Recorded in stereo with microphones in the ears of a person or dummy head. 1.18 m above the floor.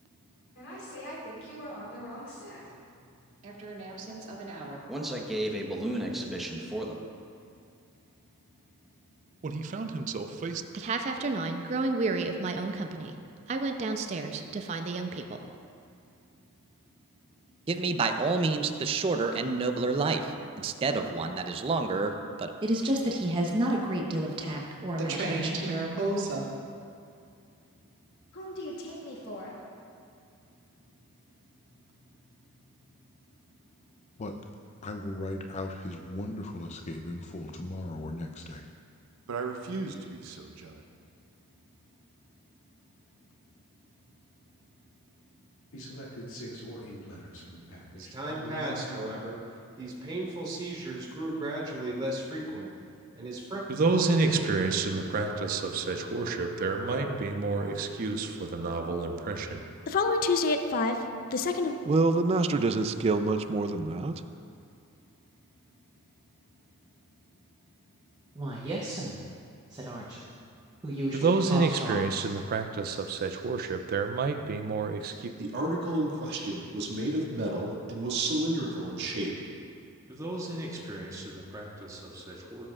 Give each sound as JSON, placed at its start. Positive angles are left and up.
{"t": 0.6, "sound": "a woman speaking", "side_deg": 60, "distance_m": 4.0}
{"t": 3.4, "sound": "a woman speaking", "side_deg": -40, "distance_m": 2.5}
{"t": 4.9, "sound": "a man speaking", "side_deg": 0, "distance_m": 1.2}
{"t": 9.4, "sound": "a man speaking", "side_deg": -45, "distance_m": 0.7}
{"t": 10.7, "sound": "a woman speaking", "side_deg": -35, "distance_m": 0.6}
{"t": 17.7, "sound": "a man speaking", "side_deg": -30, "distance_m": 0.7}
{"t": 22.6, "sound": "a woman speaking", "side_deg": -25, "distance_m": 1.1}
{"t": 25.0, "sound": "a woman speaking", "side_deg": -70, "distance_m": 2.5}
{"t": 28.3, "sound": "a woman speaking", "side_deg": 60, "distance_m": 1.2}
{"t": 34.2, "sound": "a man speaking", "side_deg": 30, "distance_m": 0.6}
{"t": 39.3, "sound": "a man speaking", "side_deg": -80, "distance_m": 0.9}
{"t": 45.7, "sound": "a man speaking", "side_deg": 80, "distance_m": 2.5}
{"t": 47.9, "sound": "a man speaking", "side_deg": -25, "distance_m": 3.5}
{"t": 53.7, "sound": "a man speaking", "side_deg": -50, "distance_m": 0.9}
{"t": 59.9, "sound": "a woman speaking", "side_deg": 50, "distance_m": 0.6}
{"t": 61.9, "sound": "a man speaking", "side_deg": -35, "distance_m": 0.5}
{"t": 68.3, "sound": "a woman speaking", "side_deg": -20, "distance_m": 0.9}
{"t": 71.1, "sound": "a man speaking", "side_deg": -45, "distance_m": 0.5}
{"t": 75.4, "sound": "a man speaking", "side_deg": -60, "distance_m": 2.0}
{"t": 80.1, "sound": "a man speaking", "side_deg": -15, "distance_m": 1.2}